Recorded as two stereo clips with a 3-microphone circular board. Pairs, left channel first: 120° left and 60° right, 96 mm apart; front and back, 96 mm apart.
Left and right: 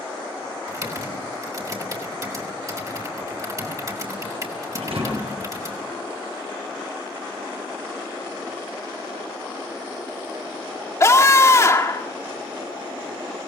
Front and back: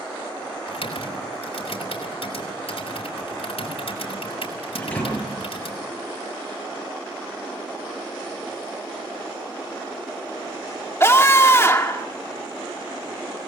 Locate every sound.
0.7 s typing on a keyboard: 5° right, 3.5 m
4.7 s a thud: 80° right, 8 m
11.0 s a scream: 60° left, 1.9 m